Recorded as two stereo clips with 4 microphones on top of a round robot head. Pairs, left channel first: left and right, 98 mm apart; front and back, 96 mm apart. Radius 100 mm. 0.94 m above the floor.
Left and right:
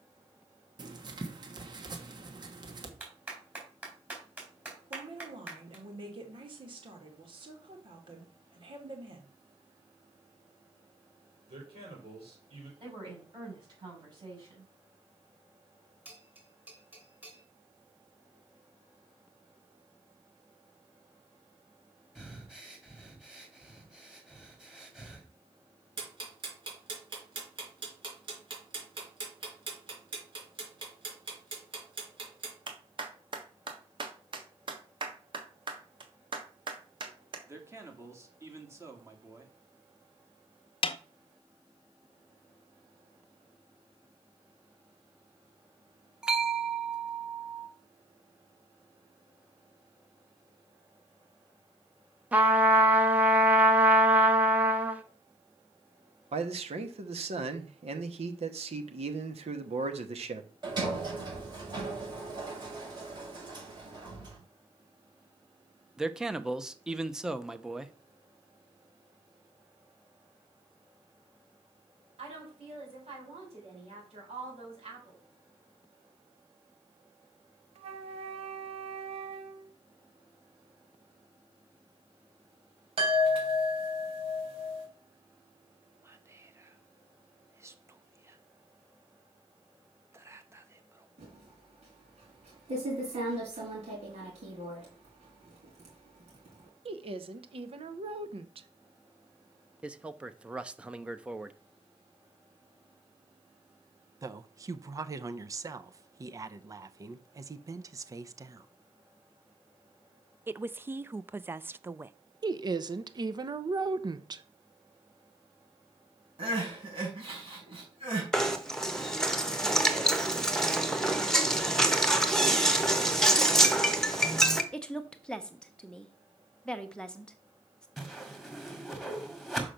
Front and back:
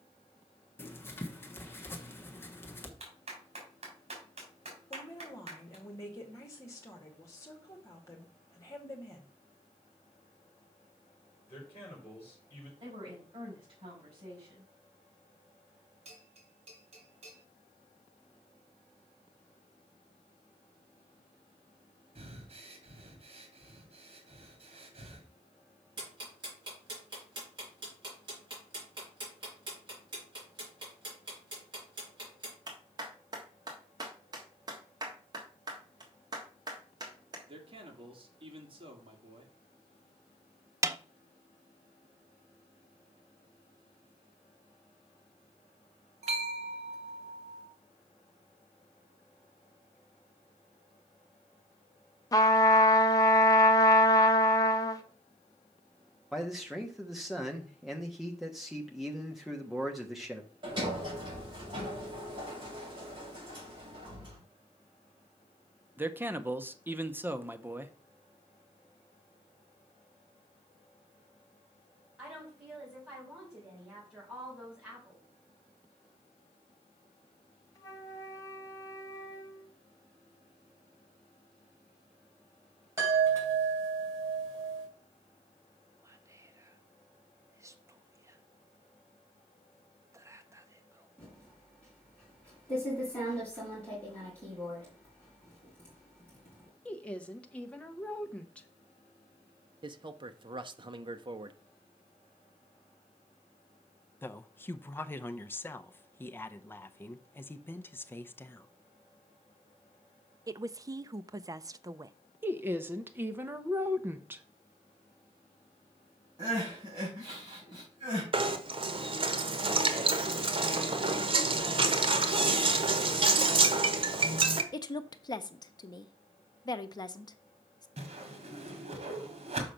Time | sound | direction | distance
0.8 | writing | 60° right | 1.4 m
3.0 | a clap | 165° right | 3.5 m
4.9 | a woman speaking | 60° right | 2 m
11.5 | a man speaking | 70° right | 3.5 m
12.8 | a woman speaking | 135° right | 5.5 m
16.1 | a bell | 165° right | 2.5 m
22.1 | breathing | 175° right | 2 m
26.0 | ticking | 125° right | 4 m
32.7 | a clap | 125° right | 1.5 m
37.5 | a man speaking | 150° right | 2 m
40.8 | a snare drum | 125° left | 0.5 m
46.2 | a bell | 170° right | 0.8 m
52.3 | a trumpet | 25° right | 0.9 m
56.3 | a man speaking | 95° right | 1.1 m
60.6 | a sliding door | 130° right | 5.5 m
66.0 | a man speaking | 165° right | 0.8 m
72.2 | a woman speaking | 100° right | 4.5 m
77.8 | a flute | 65° right | 0.7 m
83.0 | a chime | 110° right | 3.5 m
86.0 | whispering | 140° right | 1.0 m
91.2 | typing on a keyboard | 80° right | 3.5 m
96.8 | a woman speaking | 80° right | 0.9 m
99.8 | a man speaking | 165° right | 0.7 m
104.2 | a woman speaking | 55° right | 0.6 m
110.5 | a woman speaking | 150° right | 0.6 m
112.4 | a woman speaking | 120° right | 0.8 m
116.4 | crying | 120° right | 4.5 m
118.3 | knocking | 175° left | 1.2 m
124.7 | a woman speaking | 15° left | 0.8 m
128.0 | a whoosh | straight behind | 1.8 m